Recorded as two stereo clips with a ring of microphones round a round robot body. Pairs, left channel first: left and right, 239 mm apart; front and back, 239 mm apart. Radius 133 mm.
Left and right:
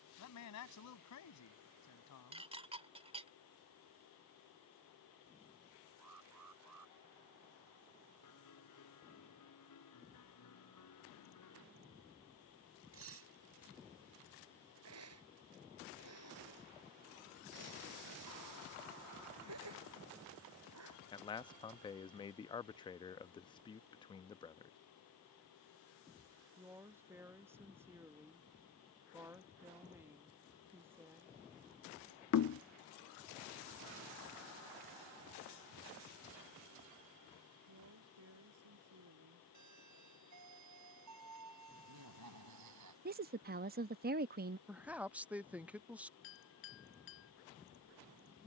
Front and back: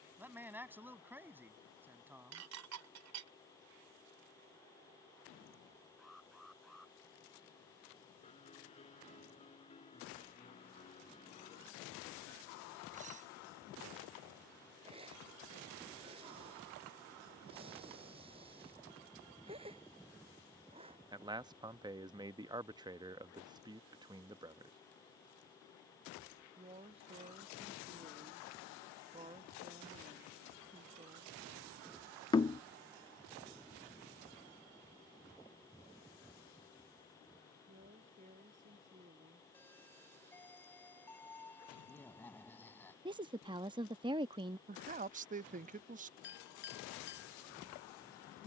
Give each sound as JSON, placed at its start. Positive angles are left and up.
{"t": 0.2, "sound": "a man speaking", "azimuth_deg": 100}
{"t": 2.3, "sound": "dishes clattering", "azimuth_deg": -155}
{"t": 6.0, "sound": "an alarm", "azimuth_deg": -90}
{"t": 8.2, "sound": "a piano", "azimuth_deg": 65}
{"t": 12.9, "sound": "dishes clattering", "azimuth_deg": -115}
{"t": 14.8, "sound": "a hiss", "azimuth_deg": -110}
{"t": 21.1, "sound": "a man speaking", "azimuth_deg": 130}
{"t": 26.6, "sound": "a woman speaking", "azimuth_deg": -160}
{"t": 32.3, "sound": "knocking", "azimuth_deg": 70}
{"t": 37.7, "sound": "a woman speaking", "azimuth_deg": -115}
{"t": 39.5, "sound": "a doorbell", "azimuth_deg": -85}
{"t": 43.0, "sound": "a woman speaking", "azimuth_deg": -115}
{"t": 44.7, "sound": "a man speaking", "azimuth_deg": -170}
{"t": 46.2, "sound": "a clink", "azimuth_deg": 45}